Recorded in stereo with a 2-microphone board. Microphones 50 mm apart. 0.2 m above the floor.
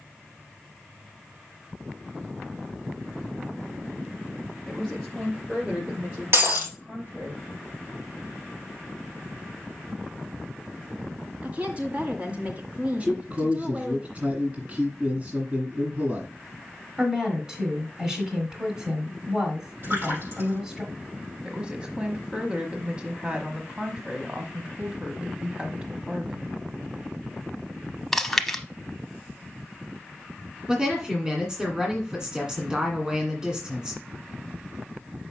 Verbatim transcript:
It was explained further that material is contrary. I can't do better than to make it clean. Tripped close his lips tightly to keep in something impolite. Her manner, too, as she came towards him, was, he felt, a little struck. It was explained further that Mitya had, on the contrary, often told her that he hadn't a farthing. Within a few minutes, their running footsteps had died away in the distance.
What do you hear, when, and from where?
4.7 s a woman speaking: 5° right (ahead or behind), 4.5 m; by 7.3 s 45° right (ahead or behind), 4 m
6.3 s breaking glass: 60° right (ahead or behind), 1.9 m
11.4 s a woman speaking: 25° right (ahead or behind), 1.7 m
13.0 s a man speaking: 30° right (ahead or behind), 1.8 m
17.0 s a woman speaking: 15° right (ahead or behind), 1.8 m
19.8 s a splash: 50° right (ahead or behind), 5 m
21.4 s a woman speaking: 20° right (ahead or behind), 1.2 m
28.1 s chewing: 5° left (ahead or behind), 0.8 m
30.7 s a woman speaking: 15° right (ahead or behind), 1.9 m